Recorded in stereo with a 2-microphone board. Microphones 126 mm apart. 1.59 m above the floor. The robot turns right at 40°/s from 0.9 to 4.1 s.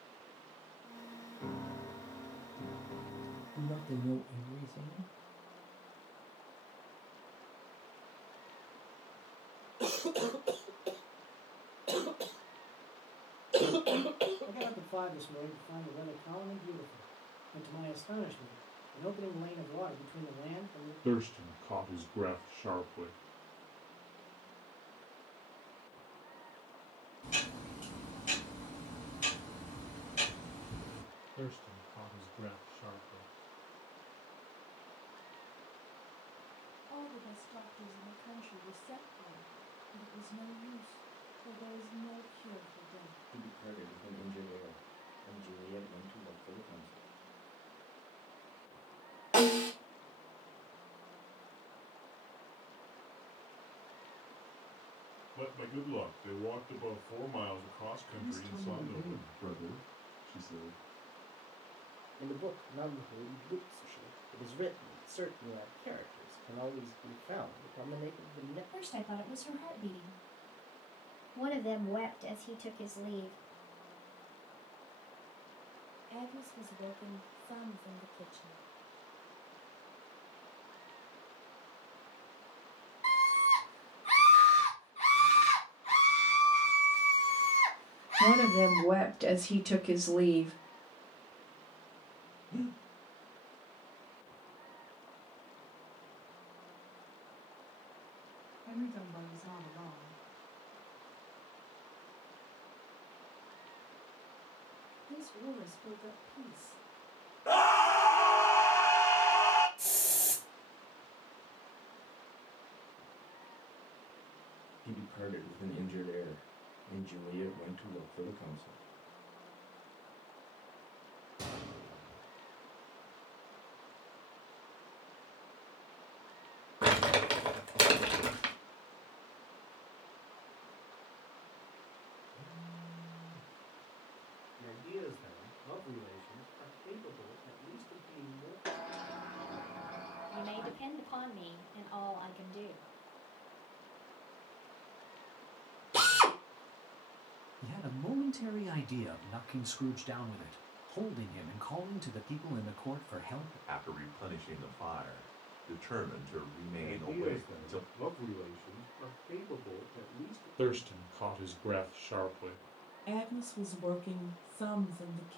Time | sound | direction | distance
1.4 | a piano | 35° left | 0.6 m
3.5 | a man speaking | 70° left (ahead or behind) | 1.5 m
9.8 | a cough | 55° right (ahead or behind) | 0.6 m
14.5 | a man speaking | 60° left (ahead or behind) | 0.9 m
21.0 | a man speaking | 50° right (ahead or behind) | 0.9 m
27.2 | ticking | 75° left (ahead or behind) | 1.2 m
31.4 | a man speaking | 45° left (ahead or behind) | 1.5 m
36.9 | a woman speaking | 60° left (ahead or behind) | 0.9 m
43.3 | a man speaking | 65° left (ahead or behind) | 1.2 m
49.3 | a snare drum | 80° left | 0.9 m
55.4 | a man speaking | 55° left (ahead or behind) | 1.4 m
58.2 | a man speaking | 25° left (ahead or behind) | 1.2 m
62.2 | a man speaking | 60° right (ahead or behind) | 0.7 m
68.7 | a woman speaking | 45° left (ahead or behind) | 1.5 m
71.3 | a woman speaking | 65° left (ahead or behind) | 1.1 m
76.1 | a woman speaking | 60° right (ahead or behind) | 0.7 m
83.0 | a scream | 60° left (ahead or behind) | 0.8 m
88.2 | a woman speaking | centre (ahead or behind) | 0.8 m
92.5 | breathing | 20° left (ahead or behind) | 0.8 m
98.7 | a woman speaking | 10° left (ahead or behind) | 1.1 m
105.1 | a woman speaking | 30° right (ahead or behind) | 1.0 m
107.5 | a scream | 20° left (ahead or behind) | 0.5 m
109.8 | a hiss | centre (ahead or behind) | 1.2 m
114.8 | a man speaking | 65° left (ahead or behind) | 1.0 m
121.4 | a gunshot | 35° right (ahead or behind) | 0.7 m
126.8 | crumpling | 40° right (ahead or behind) | 0.8 m
132.3 | a phone buzzing | 40° left (ahead or behind) | 1.3 m
134.6 | a man speaking | 50° left (ahead or behind) | 1.2 m
138.7 | a sliding door | 15° right (ahead or behind) | 1.5 m
140.3 | a woman speaking | 60° left (ahead or behind) | 0.7 m
145.9 | a drill | 15° right (ahead or behind) | 1.1 m
147.6 | a man speaking | 30° right (ahead or behind) | 0.6 m
153.7 | a man speaking | 25° right (ahead or behind) | 1.0 m
156.8 | a man speaking | 85° left | 0.9 m
160.6 | a man speaking | 55° right (ahead or behind) | 0.6 m
163.1 | a woman speaking | 60° left (ahead or behind) | 0.7 m